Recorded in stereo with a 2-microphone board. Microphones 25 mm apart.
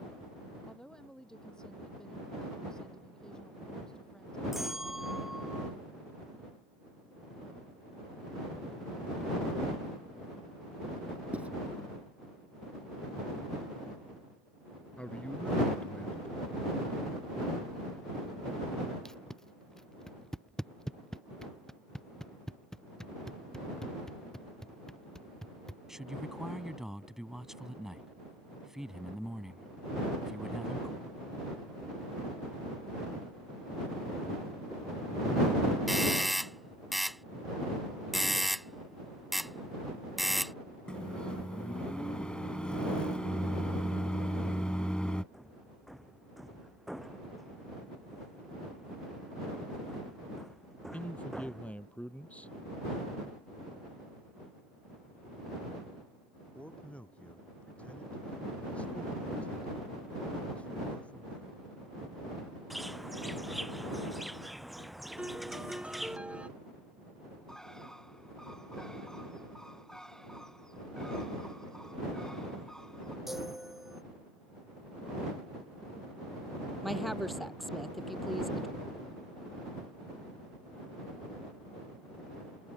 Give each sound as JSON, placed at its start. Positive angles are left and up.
{"t": 0.7, "sound": "a woman speaking", "side_deg": 25}
{"t": 4.5, "sound": "a bell", "side_deg": -10}
{"t": 11.3, "sound": "writing", "side_deg": -65}
{"t": 15.0, "sound": "a man speaking", "side_deg": 50}
{"t": 19.1, "sound": "tape being pulled", "side_deg": 20}
{"t": 25.9, "sound": "a man speaking", "side_deg": -15}
{"t": 35.9, "sound": "a doorbell", "side_deg": 0}
{"t": 40.9, "sound": "a microwave", "side_deg": 35}
{"t": 45.3, "sound": "hammering", "side_deg": 0}
{"t": 50.9, "sound": "a man speaking", "side_deg": 60}
{"t": 56.5, "sound": "a man speaking", "side_deg": 55}
{"t": 62.7, "sound": "a bird", "side_deg": 0}
{"t": 65.2, "sound": "a piano", "side_deg": -50}
{"t": 67.5, "sound": "a bird", "side_deg": 25}
{"t": 73.3, "sound": "a chime", "side_deg": -10}
{"t": 76.8, "sound": "a woman speaking", "side_deg": 0}